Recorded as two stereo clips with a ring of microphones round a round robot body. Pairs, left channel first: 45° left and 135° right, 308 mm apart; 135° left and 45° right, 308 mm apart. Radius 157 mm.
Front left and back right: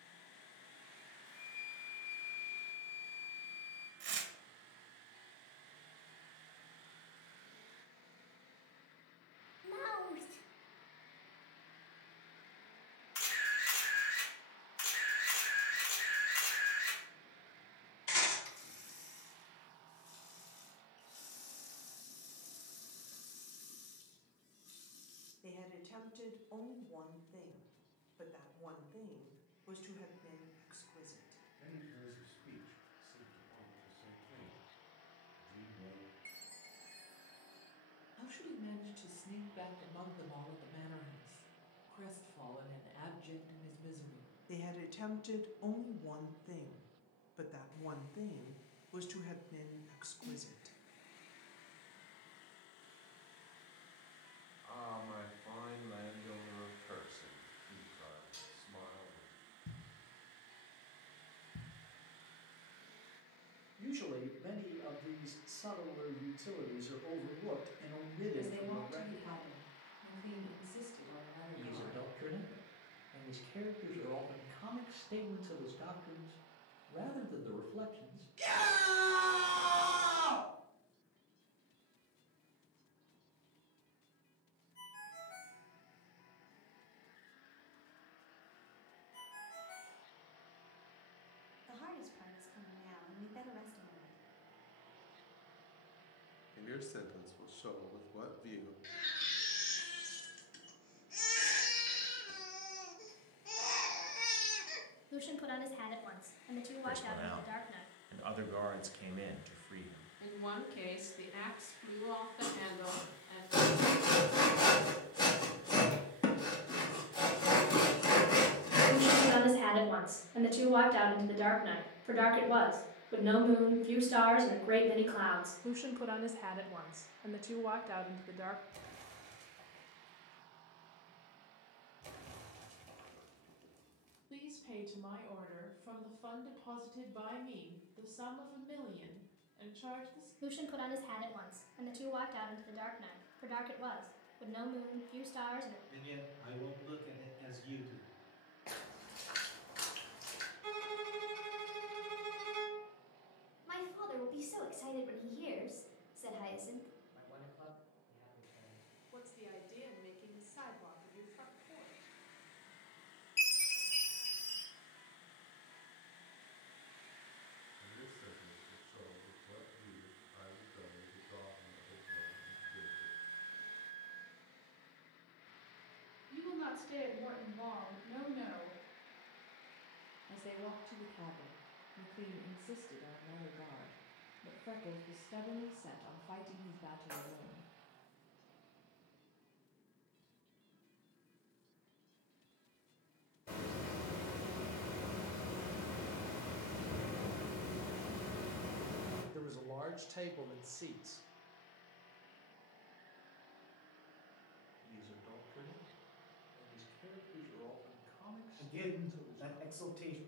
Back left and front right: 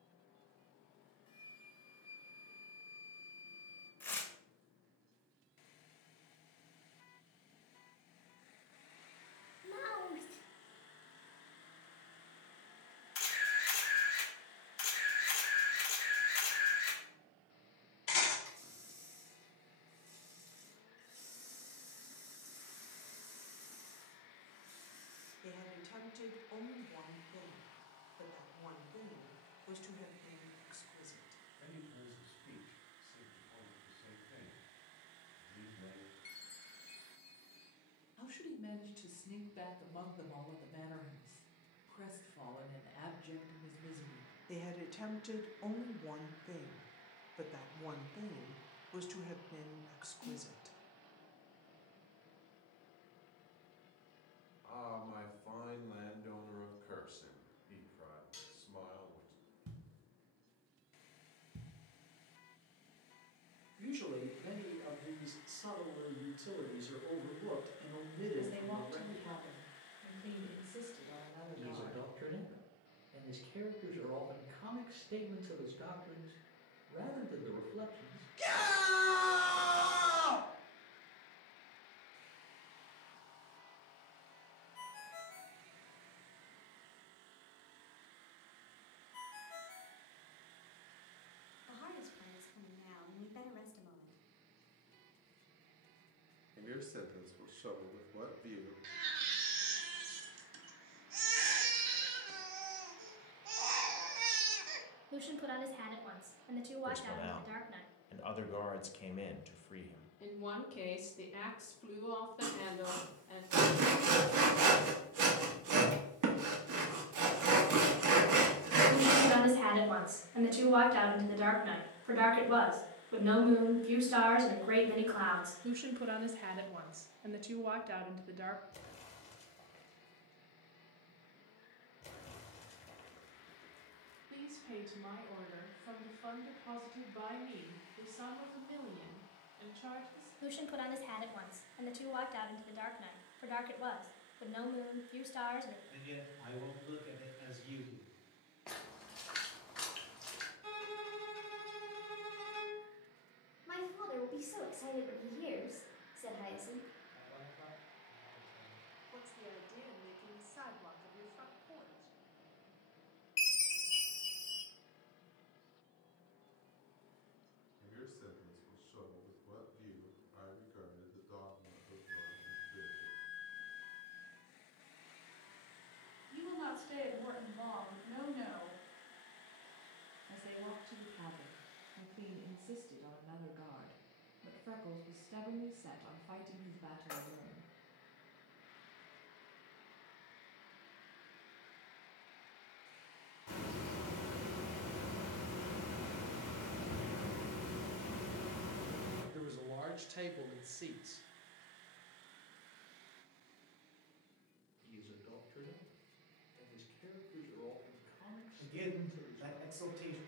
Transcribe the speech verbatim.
They had attempted only one thing, but that one thing was to have been exquisite. Many pairs of speech seem to point to the same things. How should he manage to sneak back among them all at the Manor House, crestfallen and abject in his misery? They had attempted only one thing, but that one thing was to have been exquisite. Ah, my fine landowner of person, he cried, smile. Usually, many of these subtler utilities are overlooked and omitted. As they walked to the cabin, and Dean insisted on another He's a doctrine, and his characters are often comic statements of his doctrines rather than the reflections. The hardest part is coming now, and we'd better rest a moment. And your sentence will show with what view. Lucian put on his hat at once, and the two walked out into the dark night. And other guards came in to free him. In one case, the axe flew off the handle and... Lucian put on his hat at once, and the two walked out into the dark night, for dark it was, with no moon, few stars, and a great many clouds. Lucian put on his hat at once, and the two walked out into the dark... Please pay to my order, from the fund deposited by me, the sum of a million, and charge this... Lucian put on his hat at once, and the two walked out into the dark night, for dark it was, with no moon, few stars, and... And yet I won't look at it as you do. My father will be so excited when he hears, said Hyacinth. What's the idea of making the sidewalk of your front porch? And your sentence will show with what view I have done the dogma of love and vision. You will not stay at Morton long, no, no. As they walked to the cabin, McLean insisted on another guard, but Freckles was stubbornly set on fighting his battle alone. There was a large table with seats. He is a doctrine, and his characters are often comics. Again, that exaltation.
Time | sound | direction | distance
1.3 | a flute | 60° left | 0.5 m
4.0 | tearing paper | 145° right | 0.6 m
9.6 | a child speaking | 80° left | 0.7 m
13.2 | a camera shutter | 90° left | 1.7 m
18.4 | a running tap | 35° left | 1.0 m
25.4 | a woman speaking | 130° left | 1.0 m
31.6 | a man speaking | 110° left | 2 m
36.2 | a chime | 155° left | 0.8 m
38.2 | a woman speaking | 95° left | 1.0 m
44.5 | a woman speaking | 45° left | 0.6 m
50.2 | a snare drum | 100° left | 1.9 m
54.6 | a man speaking | 125° left | 1.0 m
58.3 | dishes clattering | 85° left | 2 m
59.7 | a thud | 15° right | 0.9 m
63.8 | a man speaking | 55° right | 1.2 m
68.3 | a woman speaking | 10° left | 1.6 m
71.5 | a man speaking | 70° right | 0.9 m
78.4 | a scream | 140° right | 0.8 m
84.8 | a ringtone | 100° left | 1.0 m
91.7 | a woman speaking | 135° left | 1.0 m
96.6 | a man speaking | 5° left | 0.7 m
98.8 | a baby crying | 20° right | 0.6 m
105.1 | a woman speaking | straight ahead | 0.9 m
106.8 | a man speaking | 160° right | 0.5 m
110.2 | a woman speaking | 70° left | 1.2 m
112.4 | sawing | 30° right | 0.9 m
118.9 | a woman speaking | 65° right | 2 m
125.6 | a woman speaking | 60° right | 0.5 m
128.7 | an explosion | straight behind | 0.6 m
134.3 | a woman speaking | 60° right | 0.8 m
140.4 | a woman speaking | 150° left | 0.9 m
145.9 | a man speaking | 60° right | 1.9 m
148.7 | a splash | 50° left | 1.1 m
150.6 | a violin | 115° right | 0.7 m
153.7 | a woman speaking | 55° left | 1.4 m
157.2 | a man speaking | 65° left | 1.5 m
159.1 | a woman speaking | 25° left | 0.8 m
163.4 | a chime | 100° left | 2.5 m
167.8 | a man speaking | 100° left | 2.5 m
172.1 | a flute | 5° left | 1.4 m
176.3 | a woman speaking | 65° right | 1.8 m
180.3 | a woman speaking | 15° right | 0.6 m
187.1 | keys jangling | 140° left | 0.9 m
193.5 | a hiss | 105° left | 2.5 m
199.3 | a man speaking | 65° right | 0.6 m
204.8 | a man speaking | 110° left | 1.1 m
208.6 | a man speaking | 40° right | 1.4 m